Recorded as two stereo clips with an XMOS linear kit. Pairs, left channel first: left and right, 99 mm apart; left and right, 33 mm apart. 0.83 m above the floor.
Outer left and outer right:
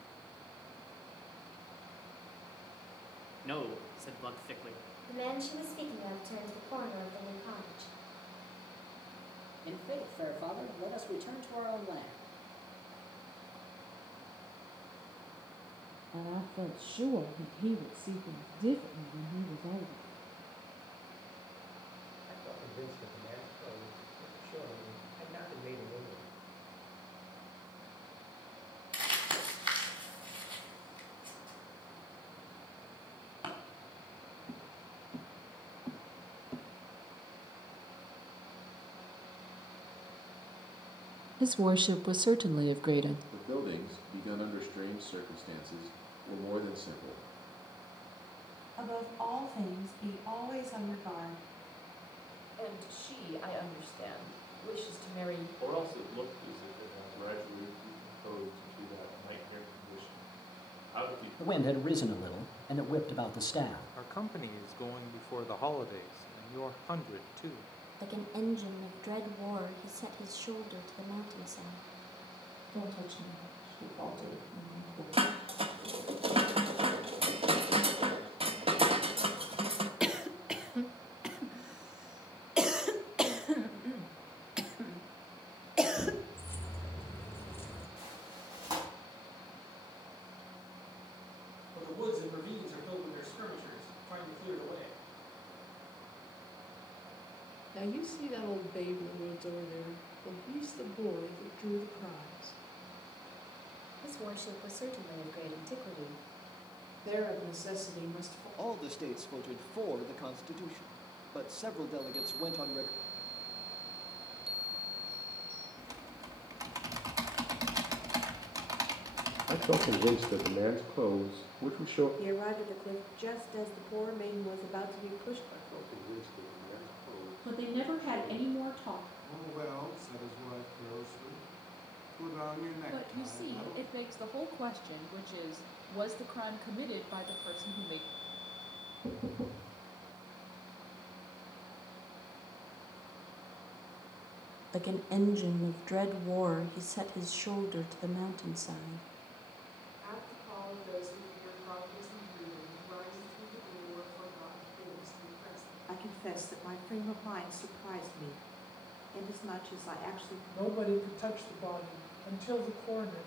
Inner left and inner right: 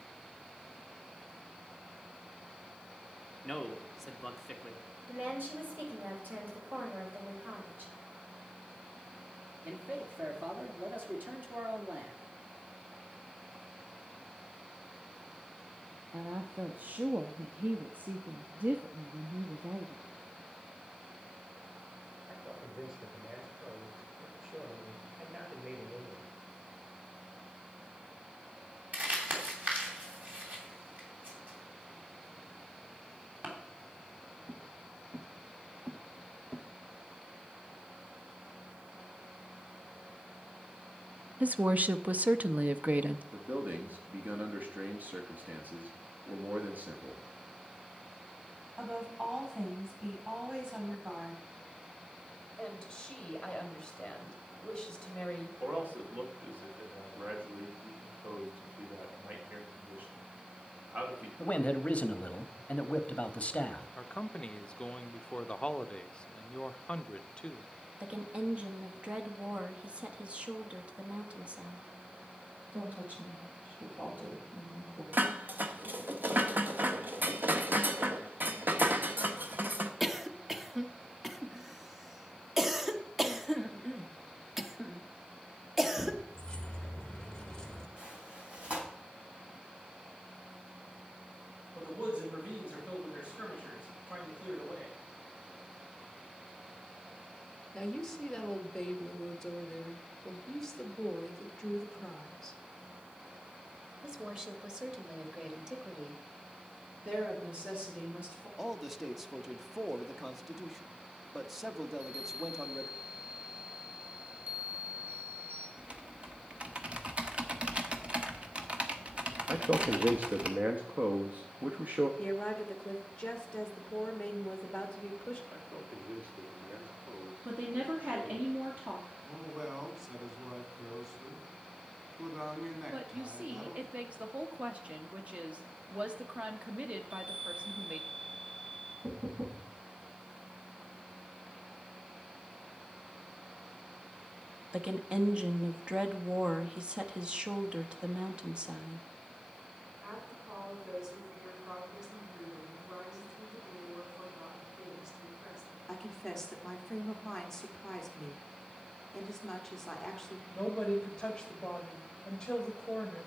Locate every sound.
3.4 s a man speaking: centre (ahead or behind), 1.4 m
5.1 s a woman speaking: 85° right, 3.5 m
9.6 s a man speaking: 65° right (ahead or behind), 2.5 m
16.1 s a woman speaking: 60° right (ahead or behind), 0.7 m
22.3 s a man speaking: 25° right (ahead or behind), 4 m
28.9 s crumpling: 55° right (ahead or behind), 3 m
34.5 s footsteps: 65° right (ahead or behind), 2.5 m; by 36.7 s 5° left (ahead or behind), 1.1 m
41.4 s a woman speaking: 55° right (ahead or behind), 0.5 m
43.3 s a man speaking: 65° right (ahead or behind), 1.3 m
48.8 s a woman speaking: 35° right (ahead or behind), 4.5 m
52.6 s a woman speaking: 20° left (ahead or behind), 3 m
55.6 s a man speaking: 70° right (ahead or behind), 3 m
61.4 s a man speaking: 40° left (ahead or behind), 1.1 m
64.0 s a man speaking: 30° left (ahead or behind), 0.5 m
68.0 s a woman speaking: 40° right (ahead or behind), 1.2 m
72.7 s a woman speaking: 55° right (ahead or behind), 4.5 m
75.1 s dishes clattering: 80° right, 1.0 m
80.0 s a cough: 5° right (ahead or behind), 1.0 m
86.3 s keys jangling: 25° left (ahead or behind), 1.4 m
88.0 s tearing paper: 40° right (ahead or behind), 5 m
91.8 s a man speaking: 35° right (ahead or behind), 6.5 m
97.7 s a woman speaking: 10° left (ahead or behind), 1.6 m
104.0 s a woman speaking: 30° right (ahead or behind), 1.5 m
107.0 s a woman speaking: 35° right (ahead or behind), 3 m
108.6 s a man speaking: 5° right (ahead or behind), 0.9 m
111.9 s a chime: 70° right (ahead or behind), 1.8 m
115.8 s typing on a keyboard: 40° right (ahead or behind), 1.1 m
119.5 s a man speaking: 60° right (ahead or behind), 0.8 m
122.2 s a woman speaking: 20° left (ahead or behind), 1.2 m
125.5 s a man speaking: 65° right (ahead or behind), 2.0 m
127.5 s a woman speaking: 65° right (ahead or behind), 2 m
129.2 s a man speaking: 25° right (ahead or behind), 3 m
132.9 s a woman speaking: 45° right (ahead or behind), 1.1 m
137.0 s a chime: 35° right (ahead or behind), 7 m
139.0 s knocking: 65° right (ahead or behind), 1.2 m
144.7 s a woman speaking: 30° right (ahead or behind), 1.1 m
150.0 s a woman speaking: 30° right (ahead or behind), 4.5 m
155.9 s a woman speaking: 15° left (ahead or behind), 1.4 m
160.5 s a woman speaking: 25° left (ahead or behind), 1.8 m